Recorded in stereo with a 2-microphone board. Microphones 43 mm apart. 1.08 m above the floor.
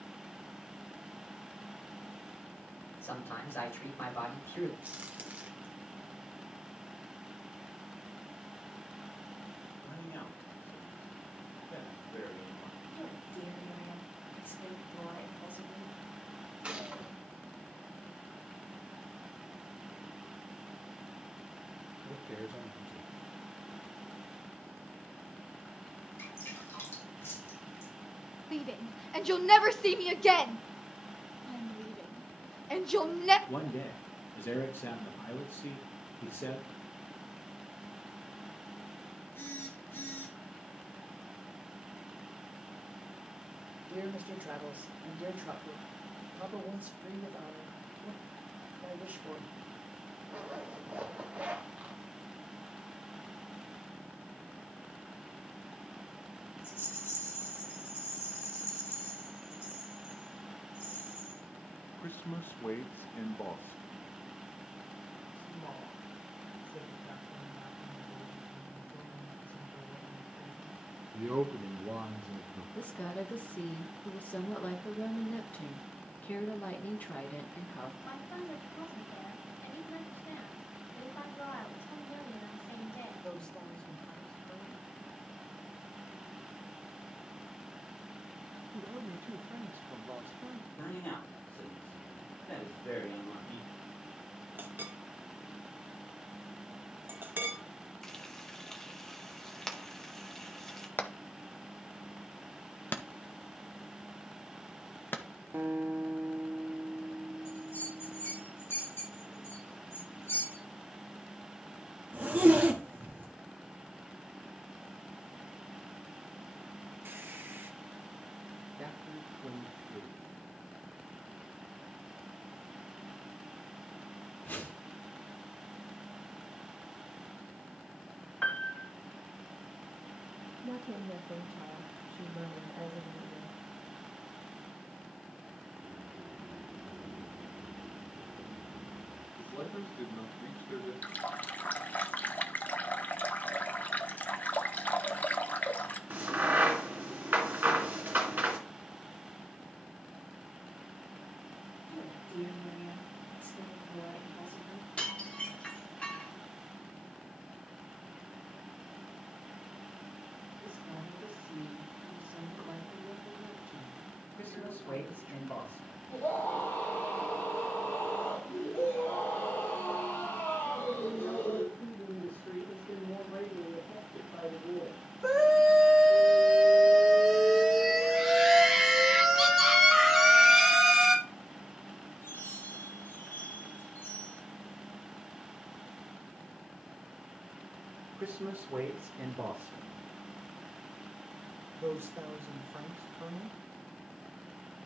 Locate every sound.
3.0 s a man speaking: 80° left, 5 m
4.8 s a crack: 45° right (ahead or behind), 1.3 m
9.8 s a man speaking: 75° left (ahead or behind), 4 m
12.9 s a woman speaking: 70° left (ahead or behind), 5 m
16.6 s a gunshot: 30° right (ahead or behind), 1.8 m
22.1 s a man speaking: 30° right (ahead or behind), 1.0 m
26.2 s dripping: 85° left, 4.5 m
28.5 s a shout: 10° left (ahead or behind), 0.6 m
33.5 s a man speaking: 65° left (ahead or behind), 1.1 m
39.4 s a phone buzzing: 70° left (ahead or behind), 2.5 m
43.9 s a man speaking: 45° right (ahead or behind), 1.3 m
50.3 s a zipper: 40° right (ahead or behind), 1.3 m
56.6 s a rattle: 70° left (ahead or behind), 2.5 m
62.0 s a man speaking: 55° left (ahead or behind), 0.6 m
65.3 s a woman speaking: 55° left (ahead or behind), 3.5 m
71.1 s a man speaking: 50° right (ahead or behind), 1.2 m
72.8 s a woman speaking: 40° left (ahead or behind), 1.3 m
78.0 s a woman speaking: 80° left, 5 m
83.2 s a man speaking: 20° left (ahead or behind), 2.0 m
88.7 s a man speaking: 60° right (ahead or behind), 0.9 m
90.8 s a man speaking: 65° left (ahead or behind), 3.5 m
94.6 s a clink: 55° right (ahead or behind), 0.8 m
98.0 s frying: 10° left (ahead or behind), 1.1 m
101.0 s hammering: 55° left (ahead or behind), 0.8 m
105.5 s a guitar: 55° right (ahead or behind), 0.7 m
107.5 s a bell: 70° left (ahead or behind), 5 m
112.1 s a zipper: 50° right (ahead or behind), 1.5 m
117.0 s a squeak: 60° right (ahead or behind), 0.8 m
118.8 s a man speaking: 30° right (ahead or behind), 1.5 m
124.5 s a whoosh: 50° left (ahead or behind), 1.1 m
128.4 s a piano: 30° left (ahead or behind), 0.8 m
130.6 s a woman speaking: 80° right, 1.4 m
135.8 s a sliding door: 40° right (ahead or behind), 0.8 m
139.4 s a man speaking: 50° left (ahead or behind), 4.5 m
141.0 s a running tap: 40° left (ahead or behind), 0.5 m
146.1 s a crack: 50° right (ahead or behind), 2 m
151.8 s a woman speaking: 60° left (ahead or behind), 4 m
155.0 s dishes clattering: 30° left (ahead or behind), 1.6 m
160.6 s a woman speaking: 45° right (ahead or behind), 2 m
164.3 s a man speaking: 60° left (ahead or behind), 3.5 m
166.1 s a scream: 75° left (ahead or behind), 4 m
170.7 s a woman speaking: 80° left, 3.5 m
175.2 s a scream: 10° right (ahead or behind), 1.4 m
182.2 s a chime: 70° left (ahead or behind), 6 m
188.2 s a man speaking: 50° right (ahead or behind), 1.6 m
191.8 s a man speaking: 65° right (ahead or behind), 1.3 m